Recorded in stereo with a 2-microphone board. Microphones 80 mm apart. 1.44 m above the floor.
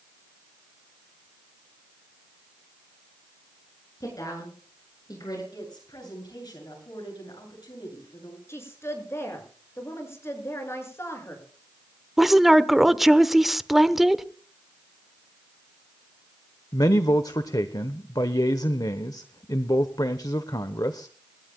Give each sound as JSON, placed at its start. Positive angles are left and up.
{"t": 4.0, "sound": "a woman speaking", "side_deg": 50, "distance_m": 6.5}
{"t": 5.5, "sound": "a woman speaking", "side_deg": 65, "distance_m": 8.5}
{"t": 8.5, "sound": "a woman speaking", "side_deg": 35, "distance_m": 7.0}
{"t": 12.2, "sound": "a woman speaking", "side_deg": -5, "distance_m": 0.9}
{"t": 16.7, "sound": "a man speaking", "side_deg": 60, "distance_m": 1.0}